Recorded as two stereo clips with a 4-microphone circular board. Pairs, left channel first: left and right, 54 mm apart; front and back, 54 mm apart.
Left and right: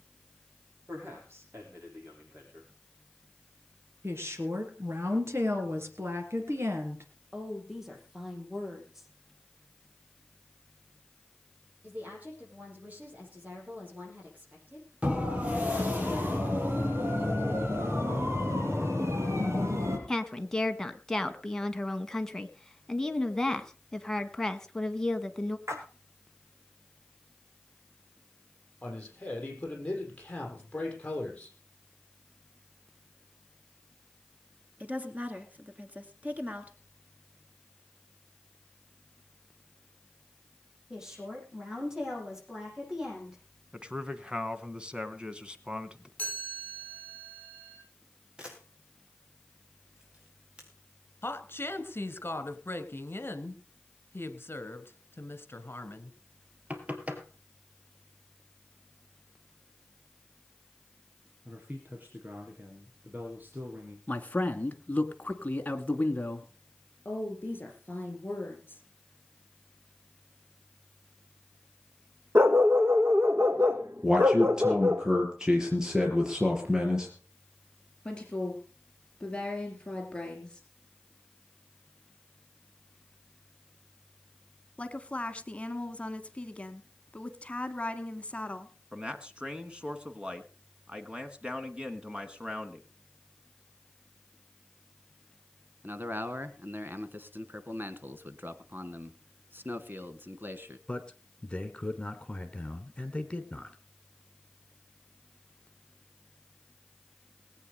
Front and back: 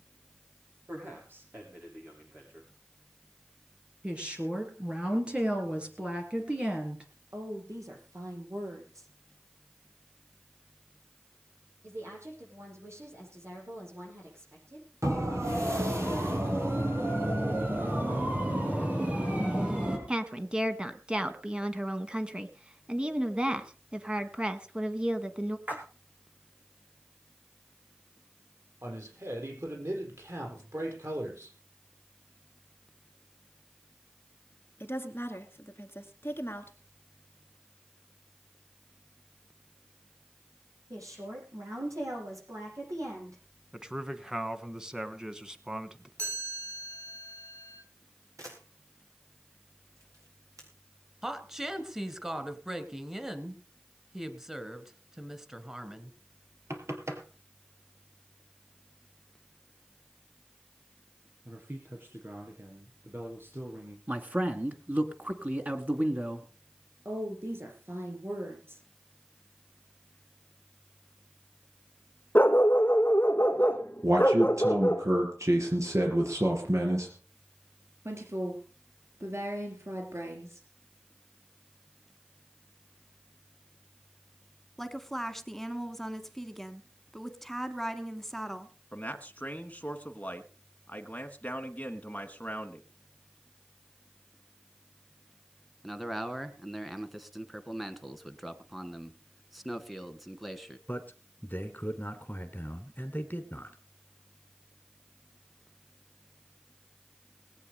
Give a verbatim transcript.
Perhaps, admitted the young inventor. His short, round tail was black at the end. Oh, these are fine words. Is the object of one's wishes as desirable as one had expected? Catherine dared not doubt beyond her own country, and even of that, if hard-pressed, would have yielded the north. On his head he put a knitted cap of bright colors. It doesn't matter, said the princess. Take him out. His short, round tail was black at the end. A terrific howl from the savages responded to the... Hot chance he's got of breaking in, he observed to Mister Harmon. When her feet touched the ground again, the bell was still ringing. My friend looked quickly out of the window. Oh, these are fine words. Watch your tongue, Kirk, Jason said with soft menace. twenty-four. Bavarian fried brains. Like a flash, the animal was on its feet again, but with Tad riding in the saddle. From that strange source of light, I glanced down again to my surroundings. Another hour, and their amethyst and purple mantles would drop upon them, snowfields and glaciers. But they could not quiet down, and they did not.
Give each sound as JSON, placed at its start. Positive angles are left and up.
{"t": 0.9, "sound": "a man speaking", "azimuth_deg": -130, "distance_m": 7.0}
{"t": 4.0, "sound": "a woman speaking", "azimuth_deg": -115, "distance_m": 2.5}
{"t": 7.3, "sound": "a woman speaking", "azimuth_deg": -175, "distance_m": 5.0}
{"t": 11.8, "sound": "a woman speaking", "azimuth_deg": -150, "distance_m": 6.5}
{"t": 15.0, "sound": "a siren", "azimuth_deg": -155, "distance_m": 5.5}
{"t": 20.1, "sound": "a woman speaking", "azimuth_deg": 145, "distance_m": 1.1}
{"t": 25.7, "sound": "a splash", "azimuth_deg": -120, "distance_m": 3.5}
{"t": 28.8, "sound": "a man speaking", "azimuth_deg": 155, "distance_m": 6.0}
{"t": 34.8, "sound": "a woman speaking", "azimuth_deg": -40, "distance_m": 2.0}
{"t": 40.9, "sound": "a woman speaking", "azimuth_deg": -170, "distance_m": 8.0}
{"t": 43.7, "sound": "a man speaking", "azimuth_deg": -125, "distance_m": 1.1}
{"t": 46.2, "sound": "a chime", "azimuth_deg": 155, "distance_m": 7.0}
{"t": 48.4, "sound": "a camera shutter", "azimuth_deg": -165, "distance_m": 5.0}
{"t": 51.2, "sound": "a woman speaking", "azimuth_deg": 100, "distance_m": 1.6}
{"t": 56.7, "sound": "knocking", "azimuth_deg": -155, "distance_m": 2.5}
{"t": 61.5, "sound": "a man speaking", "azimuth_deg": -140, "distance_m": 2.5}
{"t": 64.1, "sound": "a man speaking", "azimuth_deg": 135, "distance_m": 1.4}
{"t": 67.0, "sound": "a woman speaking", "azimuth_deg": 140, "distance_m": 8.0}
{"t": 72.3, "sound": "a dog barking", "azimuth_deg": -55, "distance_m": 1.7}
{"t": 74.0, "sound": "a man speaking", "azimuth_deg": -170, "distance_m": 4.0}
{"t": 78.0, "sound": "a woman speaking", "azimuth_deg": 155, "distance_m": 3.5}
{"t": 84.8, "sound": "a woman speaking", "azimuth_deg": 80, "distance_m": 1.2}
{"t": 88.9, "sound": "a man speaking", "azimuth_deg": -40, "distance_m": 1.2}
{"t": 95.8, "sound": "a man speaking", "azimuth_deg": -90, "distance_m": 1.3}
{"t": 100.9, "sound": "a man speaking", "azimuth_deg": 30, "distance_m": 1.2}